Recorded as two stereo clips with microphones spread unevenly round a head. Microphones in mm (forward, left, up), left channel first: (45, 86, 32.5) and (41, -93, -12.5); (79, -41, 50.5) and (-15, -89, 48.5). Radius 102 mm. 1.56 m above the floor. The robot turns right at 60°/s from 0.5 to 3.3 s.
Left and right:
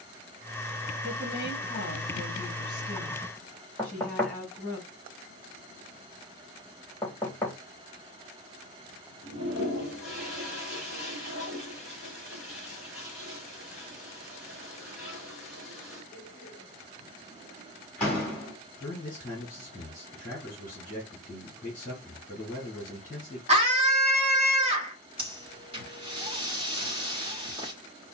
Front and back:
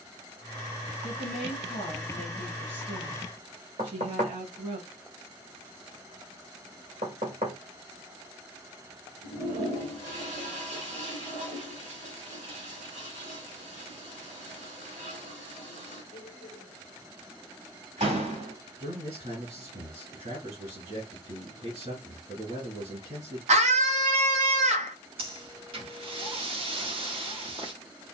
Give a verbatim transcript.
But the main cause may be her skin. She had outgrowth. During this time of suspense, the trappers were subjected to great suffering, for the weather was intensely...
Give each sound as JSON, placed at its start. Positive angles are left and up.
{"t": 1.0, "sound": "a woman speaking", "azimuth_deg": 35, "distance_m": 3.0}
{"t": 3.8, "sound": "knocking", "azimuth_deg": 160, "distance_m": 1.1}
{"t": 9.2, "sound": "a toilet flushing", "azimuth_deg": 175, "distance_m": 3.0}
{"t": 16.1, "sound": "a door slam", "azimuth_deg": 170, "distance_m": 3.0}
{"t": 18.8, "sound": "a man speaking", "azimuth_deg": 170, "distance_m": 3.5}
{"t": 23.5, "sound": "a scream", "azimuth_deg": -150, "distance_m": 1.5}
{"t": 25.2, "sound": "breathing", "azimuth_deg": -165, "distance_m": 1.3}